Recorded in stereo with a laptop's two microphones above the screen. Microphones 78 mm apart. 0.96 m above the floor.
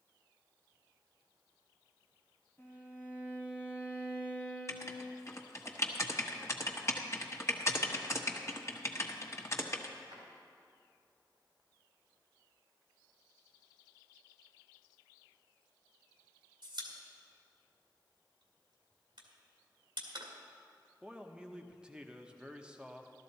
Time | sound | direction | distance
2.6 | a violin | 25° left (ahead or behind) | 1.4 m
4.7 | writing | 40° left (ahead or behind) | 1.2 m
10.1 | a drawer | 70° right (ahead or behind) | 3.5 m
16.6 | a pop | 80° right | 1.8 m
21.0 | a man speaking | 10° right (ahead or behind) | 1.0 m